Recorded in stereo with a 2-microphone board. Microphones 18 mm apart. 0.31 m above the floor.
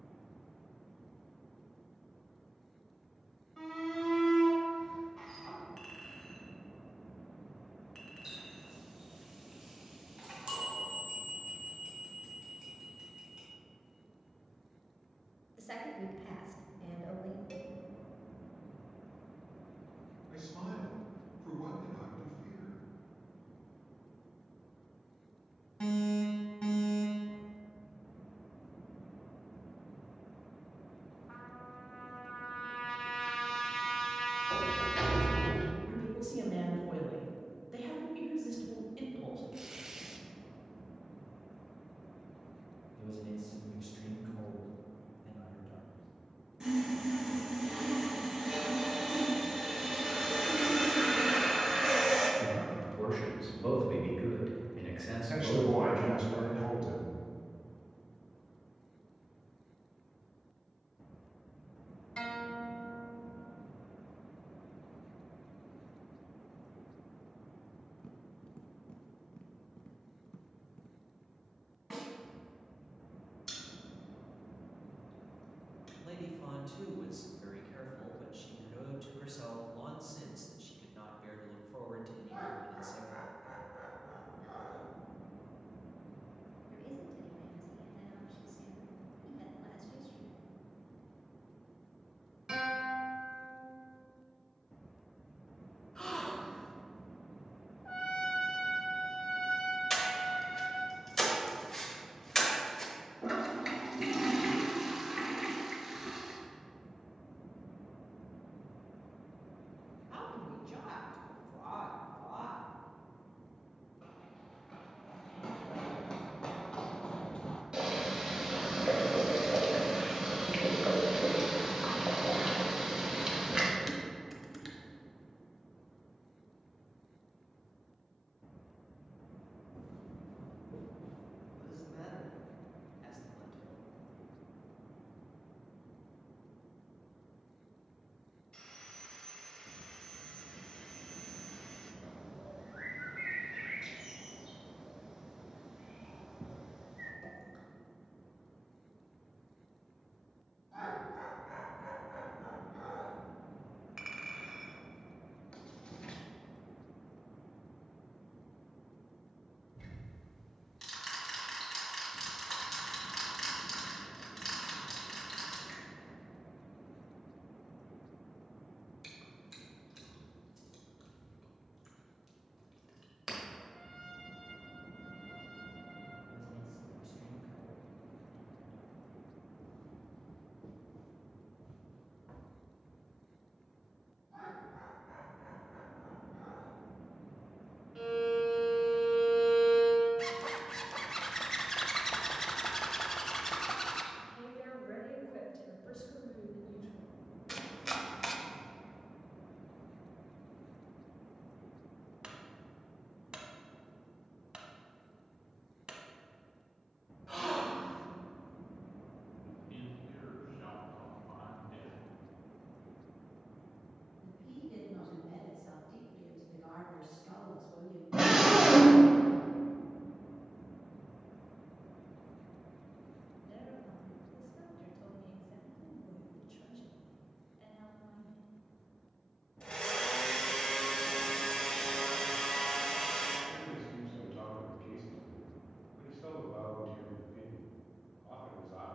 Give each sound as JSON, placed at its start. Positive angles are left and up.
{"t": 3.6, "sound": "a shout", "side_deg": 20, "distance_m": 1.8}
{"t": 5.8, "sound": "a clink", "side_deg": 15, "distance_m": 1.0}
{"t": 8.2, "sound": "a running tap", "side_deg": -45, "distance_m": 2.0}
{"t": 10.2, "sound": "a chime", "side_deg": -60, "distance_m": 2.0}
{"t": 15.6, "sound": "a woman speaking", "side_deg": 5, "distance_m": 1.0}
{"t": 17.5, "sound": "a cowbell", "side_deg": 30, "distance_m": 0.8}
{"t": 20.3, "sound": "a man speaking", "side_deg": -50, "distance_m": 2.5}
{"t": 25.8, "sound": "an alarm", "side_deg": 50, "distance_m": 1.3}
{"t": 31.3, "sound": "a trumpet", "side_deg": 40, "distance_m": 0.7}
{"t": 34.5, "sound": "a sliding door", "side_deg": 10, "distance_m": 1.1}
{"t": 35.8, "sound": "a woman speaking", "side_deg": -25, "distance_m": 1.7}
{"t": 39.5, "sound": "tearing paper", "side_deg": -30, "distance_m": 0.5}
{"t": 43.0, "sound": "a man speaking", "side_deg": 0, "distance_m": 1.9}
{"t": 46.6, "sound": "sawing", "side_deg": -50, "distance_m": 2.5}
{"t": 52.4, "sound": "a man speaking", "side_deg": -10, "distance_m": 1.5}
{"t": 55.3, "sound": "a man speaking", "side_deg": -55, "distance_m": 1.6}
{"t": 62.2, "sound": "a guitar", "side_deg": 55, "distance_m": 0.8}
{"t": 68.0, "sound": "tapping", "side_deg": 70, "distance_m": 0.6}
{"t": 71.9, "sound": "a snare drum", "side_deg": -5, "distance_m": 2.0}
{"t": 73.5, "sound": "a pop", "side_deg": 20, "distance_m": 2.0}
{"t": 76.0, "sound": "a man speaking", "side_deg": -5, "distance_m": 1.0}
{"t": 82.3, "sound": "laughter", "side_deg": -10, "distance_m": 1.3}
{"t": 86.7, "sound": "a woman speaking", "side_deg": 20, "distance_m": 1.4}
{"t": 92.5, "sound": "a guitar", "side_deg": -55, "distance_m": 1.5}
{"t": 96.0, "sound": "a gasp", "side_deg": 30, "distance_m": 1.0}
{"t": 97.8, "sound": "a trumpet", "side_deg": 60, "distance_m": 0.8}
{"t": 99.9, "sound": "breathing", "side_deg": 15, "distance_m": 1.0}
{"t": 103.2, "sound": "a toilet flushing", "side_deg": -25, "distance_m": 0.9}
{"t": 110.1, "sound": "a woman speaking", "side_deg": -30, "distance_m": 1.3}
{"t": 114.0, "sound": "running footsteps", "side_deg": 30, "distance_m": 2.0}
{"t": 117.7, "sound": "boiling", "side_deg": -45, "distance_m": 1.2}
{"t": 123.9, "sound": "dishes clattering", "side_deg": 0, "distance_m": 0.7}
{"t": 129.7, "sound": "footsteps", "side_deg": -45, "distance_m": 0.9}
{"t": 131.5, "sound": "a man speaking", "side_deg": -15, "distance_m": 1.4}
{"t": 138.5, "sound": "sawing", "side_deg": 45, "distance_m": 0.8}
{"t": 142.0, "sound": "a bird", "side_deg": -35, "distance_m": 0.8}
{"t": 147.2, "sound": "dripping", "side_deg": -50, "distance_m": 1.4}
{"t": 150.7, "sound": "laughter", "side_deg": -5, "distance_m": 1.5}
{"t": 154.0, "sound": "a clink", "side_deg": -30, "distance_m": 0.7}
{"t": 155.5, "sound": "writing", "side_deg": 85, "distance_m": 0.9}
{"t": 159.8, "sound": "ticking", "side_deg": 15, "distance_m": 1.9}
{"t": 165.7, "sound": "a finger snap", "side_deg": 5, "distance_m": 1.7}
{"t": 169.0, "sound": "chewing", "side_deg": -20, "distance_m": 1.3}
{"t": 173.7, "sound": "a trumpet", "side_deg": 25, "distance_m": 1.3}
{"t": 176.3, "sound": "a man speaking", "side_deg": -25, "distance_m": 1.9}
{"t": 179.6, "sound": "footsteps", "side_deg": 60, "distance_m": 0.8}
{"t": 184.3, "sound": "laughter", "side_deg": -30, "distance_m": 2.0}
{"t": 187.9, "sound": "a violin", "side_deg": -25, "distance_m": 1.2}
{"t": 190.2, "sound": "a zipper", "side_deg": 25, "distance_m": 0.5}
{"t": 194.1, "sound": "a woman speaking", "side_deg": 40, "distance_m": 1.4}
{"t": 197.5, "sound": "chopping", "side_deg": 10, "distance_m": 0.5}
{"t": 202.2, "sound": "a clunk", "side_deg": -60, "distance_m": 0.7}
{"t": 207.3, "sound": "a gasp", "side_deg": 5, "distance_m": 1.3}
{"t": 209.4, "sound": "a man speaking", "side_deg": 50, "distance_m": 2.5}
{"t": 214.2, "sound": "a woman speaking", "side_deg": -40, "distance_m": 2.0}
{"t": 218.1, "sound": "a scream", "side_deg": -35, "distance_m": 1.5}
{"t": 223.4, "sound": "a woman speaking", "side_deg": 25, "distance_m": 1.3}
{"t": 229.6, "sound": "a blender", "side_deg": 80, "distance_m": 1.7}
{"t": 233.5, "sound": "a man speaking", "side_deg": -5, "distance_m": 1.5}